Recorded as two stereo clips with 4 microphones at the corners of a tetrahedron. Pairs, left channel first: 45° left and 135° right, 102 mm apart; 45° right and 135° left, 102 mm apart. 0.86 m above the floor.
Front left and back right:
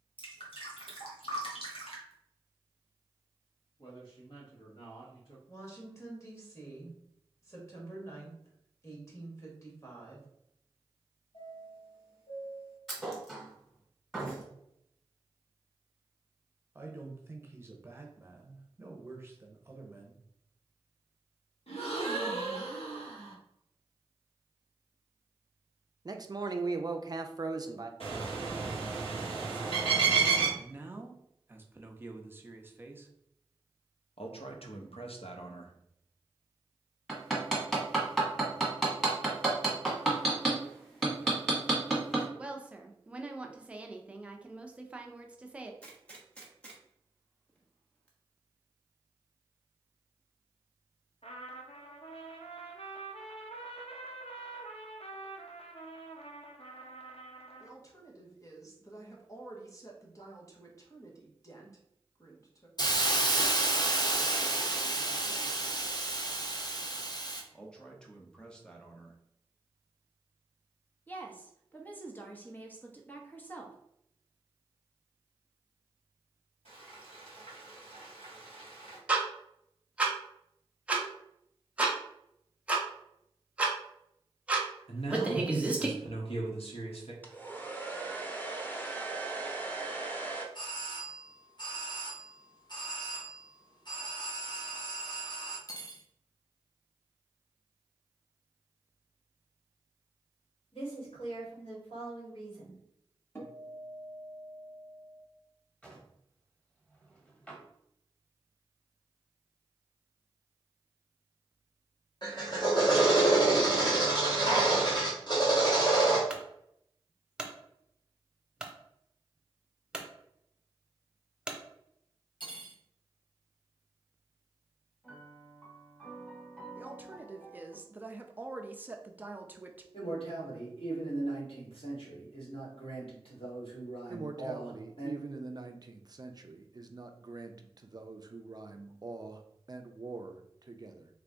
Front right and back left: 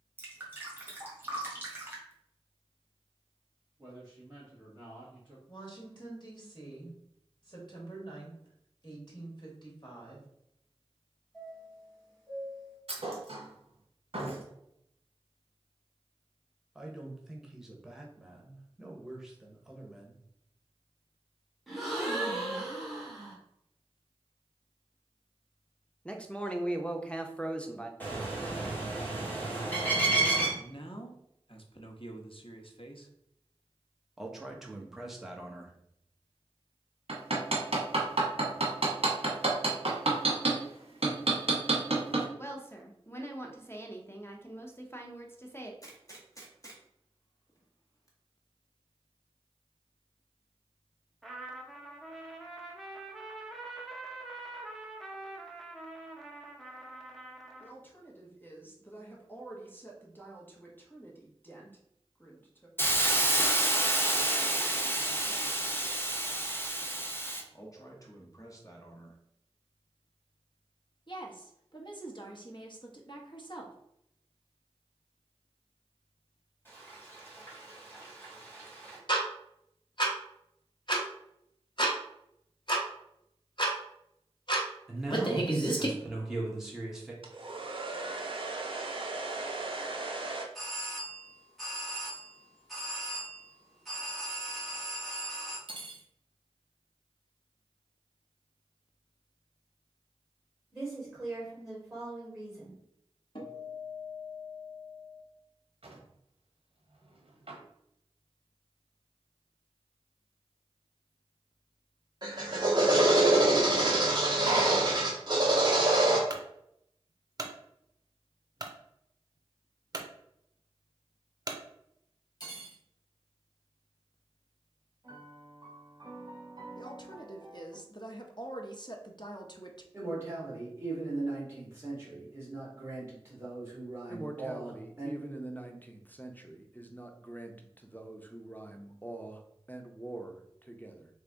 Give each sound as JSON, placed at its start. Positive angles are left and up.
{"t": 0.2, "sound": "dripping", "azimuth_deg": 65, "distance_m": 1.5}
{"t": 3.8, "sound": "a man speaking", "azimuth_deg": 60, "distance_m": 1.8}
{"t": 5.5, "sound": "a woman speaking", "azimuth_deg": -10, "distance_m": 1.8}
{"t": 11.3, "sound": "a chime", "azimuth_deg": 50, "distance_m": 1.8}
{"t": 12.9, "sound": "a thud", "azimuth_deg": 135, "distance_m": 1.4}
{"t": 16.8, "sound": "a man speaking", "azimuth_deg": -145, "distance_m": 0.9}
{"t": 21.7, "sound": "a gasp", "azimuth_deg": 45, "distance_m": 1.2}
{"t": 26.1, "sound": "a man speaking", "azimuth_deg": -120, "distance_m": 0.5}
{"t": 28.0, "sound": "a bird", "azimuth_deg": 25, "distance_m": 1.8}
{"t": 30.6, "sound": "a man speaking", "azimuth_deg": -65, "distance_m": 0.7}
{"t": 34.2, "sound": "a man speaking", "azimuth_deg": 50, "distance_m": 0.9}
{"t": 37.1, "sound": "hammering", "azimuth_deg": 135, "distance_m": 1.4}
{"t": 42.4, "sound": "a woman speaking", "azimuth_deg": -70, "distance_m": 0.6}
{"t": 45.8, "sound": "a gunshot", "azimuth_deg": -25, "distance_m": 1.1}
{"t": 51.2, "sound": "a trumpet", "azimuth_deg": 45, "distance_m": 0.7}
{"t": 57.6, "sound": "a woman speaking", "azimuth_deg": 10, "distance_m": 1.2}
{"t": 62.8, "sound": "a hiss", "azimuth_deg": 20, "distance_m": 0.6}
{"t": 67.5, "sound": "a man speaking", "azimuth_deg": -30, "distance_m": 1.0}
{"t": 71.1, "sound": "a woman speaking", "azimuth_deg": -25, "distance_m": 0.9}
{"t": 76.7, "sound": "frying", "azimuth_deg": 25, "distance_m": 2.5}
{"t": 79.1, "sound": "ticking", "azimuth_deg": -60, "distance_m": 0.8}
{"t": 84.9, "sound": "a man speaking", "azimuth_deg": 50, "distance_m": 1.5}
{"t": 87.2, "sound": "a hair dryer", "azimuth_deg": 115, "distance_m": 0.8}
{"t": 90.5, "sound": "a doorbell", "azimuth_deg": 40, "distance_m": 1.4}
{"t": 95.7, "sound": "cutlery clinking", "azimuth_deg": 100, "distance_m": 0.7}
{"t": 100.7, "sound": "a woman speaking", "azimuth_deg": 50, "distance_m": 2.5}
{"t": 103.3, "sound": "a guitar", "azimuth_deg": -15, "distance_m": 1.2}
{"t": 105.8, "sound": "a drawer", "azimuth_deg": 125, "distance_m": 1.4}
{"t": 112.2, "sound": "a drill", "azimuth_deg": 90, "distance_m": 1.5}
{"t": 116.3, "sound": "a clunk", "azimuth_deg": 150, "distance_m": 0.8}
{"t": 122.4, "sound": "cutlery clinking", "azimuth_deg": 5, "distance_m": 1.7}
{"t": 125.0, "sound": "a piano", "azimuth_deg": 120, "distance_m": 1.3}
{"t": 126.8, "sound": "a woman speaking", "azimuth_deg": -65, "distance_m": 0.6}
{"t": 129.9, "sound": "a man speaking", "azimuth_deg": 70, "distance_m": 2.5}
{"t": 134.1, "sound": "a man speaking", "azimuth_deg": -110, "distance_m": 0.5}